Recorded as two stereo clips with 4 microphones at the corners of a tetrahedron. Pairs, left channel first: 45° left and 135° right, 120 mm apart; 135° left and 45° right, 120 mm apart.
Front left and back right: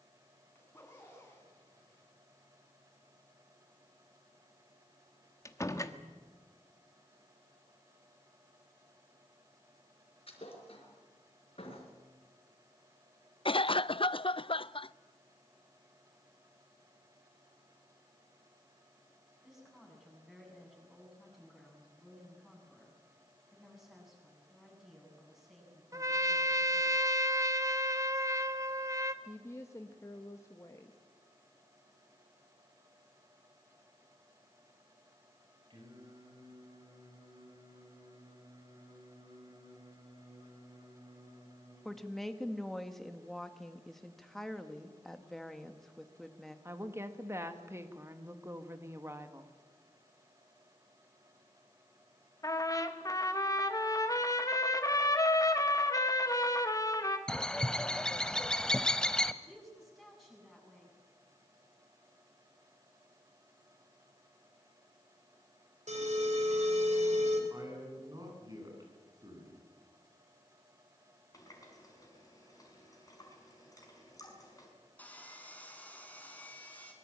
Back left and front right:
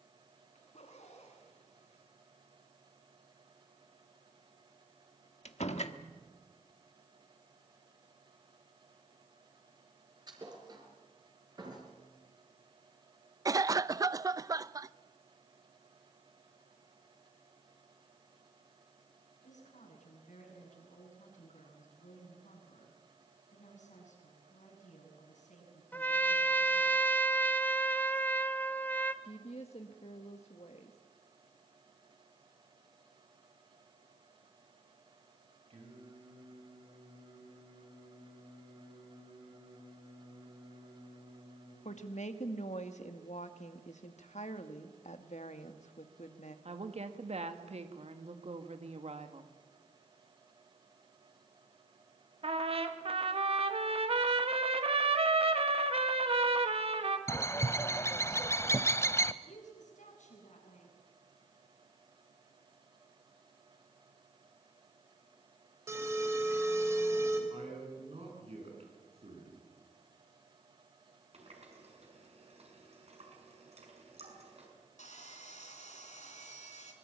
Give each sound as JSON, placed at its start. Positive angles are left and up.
{"t": 0.6, "sound": "a zipper", "azimuth_deg": 115, "distance_m": 5.0}
{"t": 5.5, "sound": "a door slam", "azimuth_deg": 110, "distance_m": 1.4}
{"t": 10.3, "sound": "a thud", "azimuth_deg": 10, "distance_m": 4.0}
{"t": 13.4, "sound": "a cough", "azimuth_deg": 10, "distance_m": 0.5}
{"t": 19.4, "sound": "a woman speaking", "azimuth_deg": 135, "distance_m": 7.5}
{"t": 25.9, "sound": "a trumpet", "azimuth_deg": -160, "distance_m": 0.9}
{"t": 29.2, "sound": "a woman speaking", "azimuth_deg": 110, "distance_m": 1.5}
{"t": 35.7, "sound": "singing", "azimuth_deg": -85, "distance_m": 6.5}
{"t": 41.9, "sound": "a woman speaking", "azimuth_deg": 135, "distance_m": 1.8}
{"t": 46.6, "sound": "a woman speaking", "azimuth_deg": -65, "distance_m": 1.9}
{"t": 52.4, "sound": "a trumpet", "azimuth_deg": -15, "distance_m": 1.7}
{"t": 57.3, "sound": "a bird", "azimuth_deg": 120, "distance_m": 0.9}
{"t": 59.4, "sound": "a woman speaking", "azimuth_deg": 135, "distance_m": 8.0}
{"t": 65.9, "sound": "an alarm", "azimuth_deg": -115, "distance_m": 4.0}
{"t": 67.5, "sound": "a man speaking", "azimuth_deg": -75, "distance_m": 8.5}
{"t": 71.3, "sound": "a running tap", "azimuth_deg": -15, "distance_m": 6.0}
{"t": 75.0, "sound": "sawing", "azimuth_deg": 120, "distance_m": 3.5}